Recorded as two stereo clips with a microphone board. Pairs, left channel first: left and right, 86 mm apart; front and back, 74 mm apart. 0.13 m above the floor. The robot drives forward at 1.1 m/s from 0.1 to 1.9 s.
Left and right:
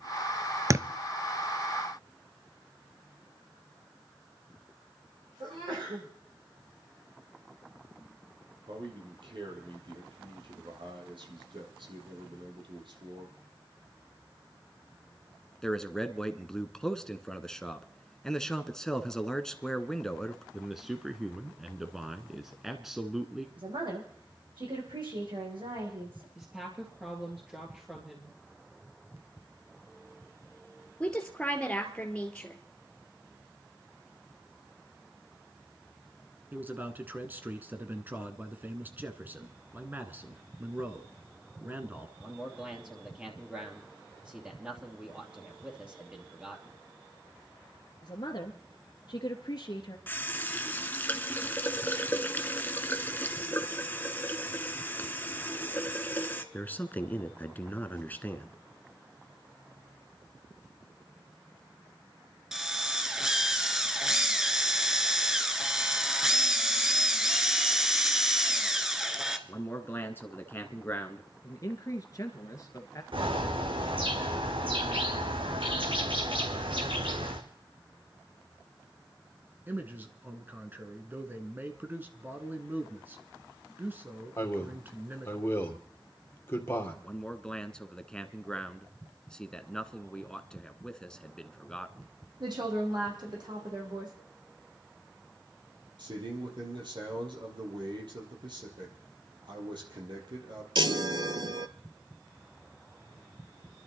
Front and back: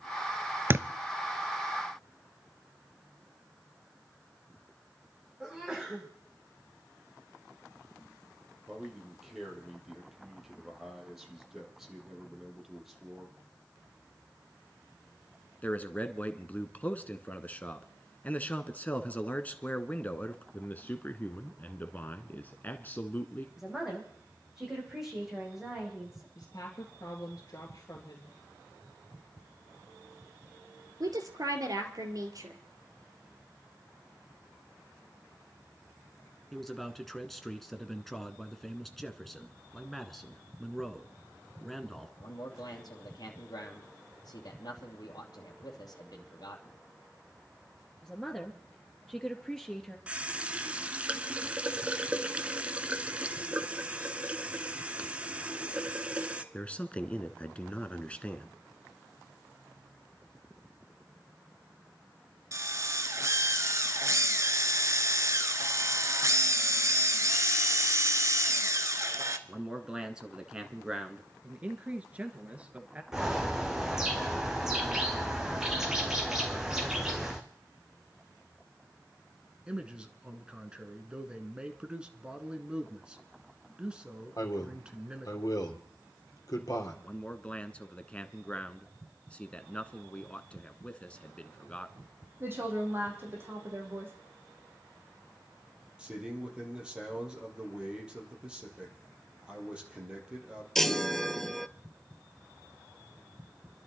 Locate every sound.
0.7 s a thud: 130° right, 0.7 m; by 0.9 s 140° right, 0.8 m
5.4 s a sneeze: 100° right, 8.5 m
8.7 s a man speaking: 95° right, 4.5 m
15.6 s a man speaking: 15° left, 1.2 m
20.5 s a man speaking: 10° right, 1.1 m
23.6 s a woman speaking: 95° right, 7.5 m
26.4 s a woman speaking: 15° right, 3 m
31.0 s a woman speaking: 165° left, 3 m
36.5 s a man speaking: 80° right, 1.3 m
42.2 s a man speaking: 15° right, 3 m
48.0 s a woman speaking: 80° left, 1.8 m
50.1 s a running tap: 130° left, 0.8 m
56.5 s a man speaking: 50° left, 1.1 m
62.5 s a drill: 170° right, 1.2 m
69.5 s a man speaking: 115° left, 1.2 m
71.4 s a man speaking: 115° left, 1.6 m
73.1 s a bird: 95° right, 1.7 m
79.7 s a man speaking: 120° right, 1.8 m
84.4 s a man speaking: 30° left, 2.5 m
87.0 s a man speaking: 30° left, 1.1 m
92.4 s a woman speaking: 120° right, 5 m
96.0 s a man speaking: 105° right, 4.5 m
100.8 s a chime: 85° right, 0.7 m